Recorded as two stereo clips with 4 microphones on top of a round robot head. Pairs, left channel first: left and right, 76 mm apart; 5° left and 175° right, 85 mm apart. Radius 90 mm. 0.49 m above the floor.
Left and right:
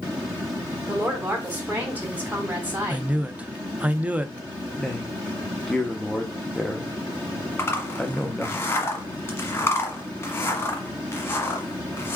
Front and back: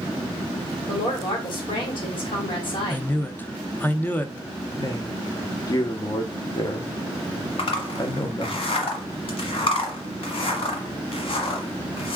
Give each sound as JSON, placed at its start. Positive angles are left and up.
{"t": 0.9, "sound": "a woman speaking", "azimuth_deg": -20, "distance_m": 2.5}
{"t": 2.9, "sound": "a man speaking", "azimuth_deg": -35, "distance_m": 0.7}
{"t": 4.8, "sound": "a man speaking", "azimuth_deg": 10, "distance_m": 0.9}
{"t": 7.6, "sound": "a zipper", "azimuth_deg": 30, "distance_m": 1.3}